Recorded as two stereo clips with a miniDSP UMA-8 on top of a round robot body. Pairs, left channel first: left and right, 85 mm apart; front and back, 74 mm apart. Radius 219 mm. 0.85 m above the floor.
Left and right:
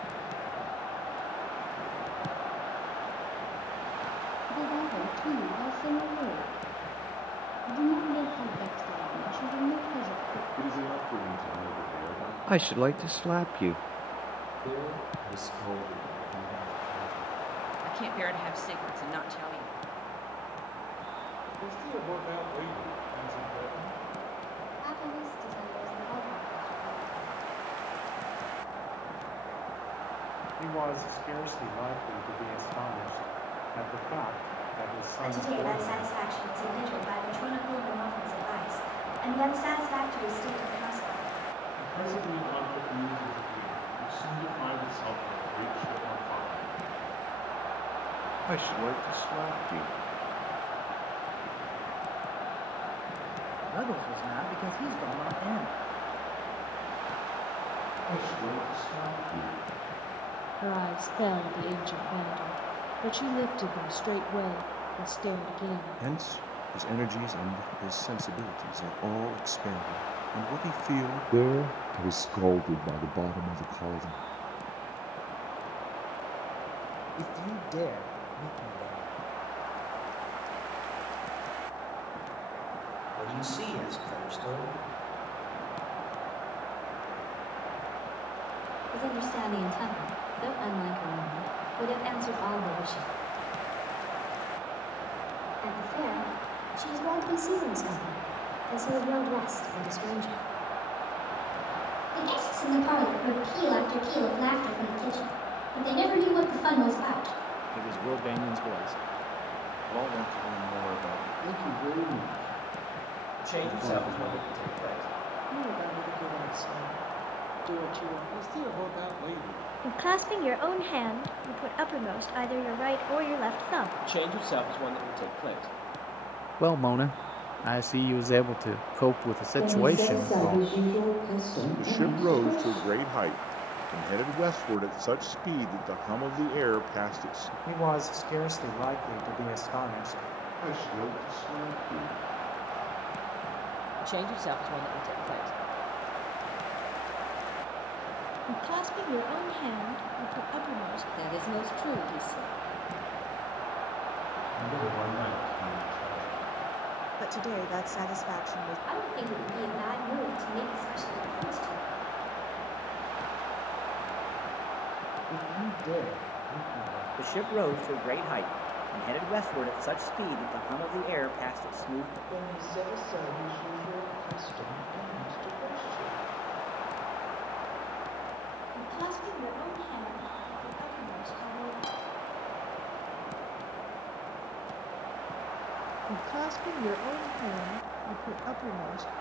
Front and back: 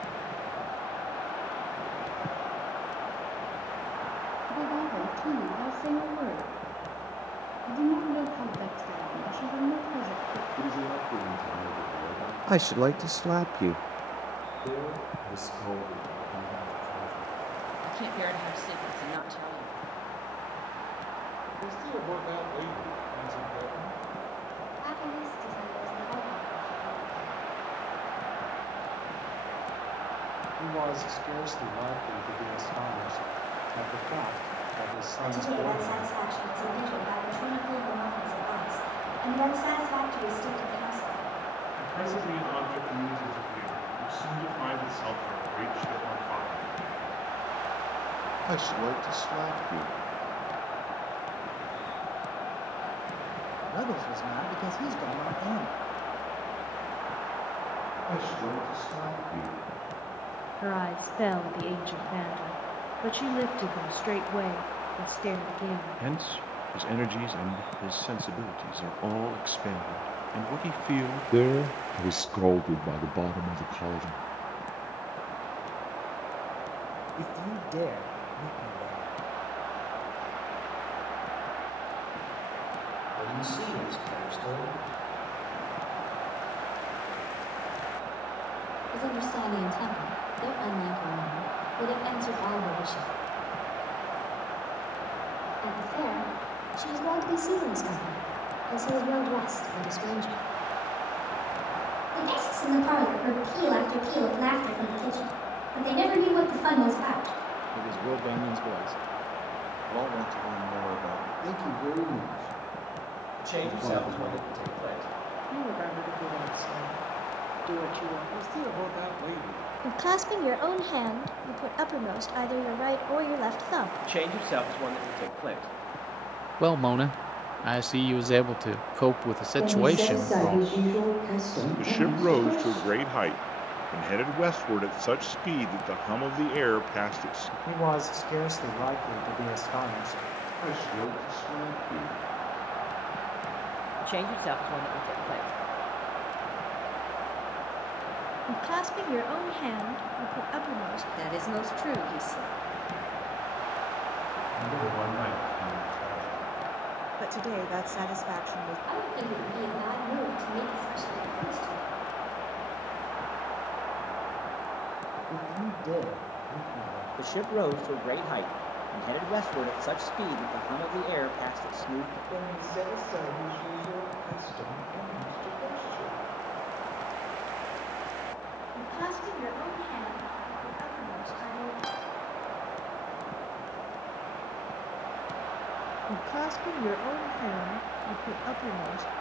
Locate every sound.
4.5 s a woman speaking: 130° left, 1.9 m
10.6 s a man speaking: 35° left, 1.8 m
12.5 s a man speaking: 160° right, 0.5 m
14.6 s a man speaking: 50° right, 4 m
17.9 s a woman speaking: 175° left, 1.9 m
21.6 s a man speaking: 150° right, 4 m
24.8 s a woman speaking: 45° left, 5.5 m
30.6 s a man speaking: 155° left, 1.8 m
35.2 s a woman speaking: 170° right, 10 m
41.8 s a man speaking: 95° left, 9.5 m
48.5 s a man speaking: 155° right, 1.2 m
53.7 s a man speaking: 20° right, 1.6 m
58.0 s a man speaking: 65° left, 6 m
60.6 s a woman speaking: 70° left, 1.6 m
66.0 s a man speaking: 120° right, 1.1 m
71.3 s a man speaking: 100° right, 0.9 m
77.2 s a man speaking: 135° left, 1.3 m
83.2 s a man speaking: 5° right, 5 m
88.9 s a woman speaking: 15° left, 3.5 m
95.6 s a woman speaking: 35° right, 5 m
102.2 s a woman speaking: 130° left, 7.5 m
107.8 s a man speaking: 175° right, 0.8 m
109.9 s a man speaking: 155° right, 1.5 m
111.4 s a man speaking: 90° right, 3 m
113.4 s a man speaking: 145° left, 4.5 m
115.5 s a woman speaking: 110° right, 2.5 m
118.3 s a man speaking: 135° right, 2 m
119.8 s a woman speaking: 160° right, 1.4 m
124.0 s a man speaking: 110° left, 1.4 m
126.6 s a man speaking: 105° left, 0.6 m
129.6 s a woman speaking: 80° left, 3.5 m
131.8 s a man speaking: 80° right, 0.7 m
137.7 s a man speaking: 40° left, 1.6 m
140.6 s a man speaking: 40° right, 2.5 m
144.0 s a man speaking: 60° right, 1.3 m
148.5 s a woman speaking: 100° right, 1.3 m
151.2 s a woman speaking: 85° left, 2 m
154.6 s a man speaking: 70° left, 7 m
157.2 s a woman speaking: 130° left, 1.3 m
158.9 s a woman speaking: 170° right, 5.5 m
165.3 s a man speaking: 140° left, 1.7 m
167.2 s a man speaking: 30° left, 1.1 m
172.3 s a woman speaking: 120° right, 5 m
178.8 s a woman speaking: 70° left, 8 m
181.8 s a guitar: 80° left, 0.5 m
186.1 s a woman speaking: 45° right, 0.9 m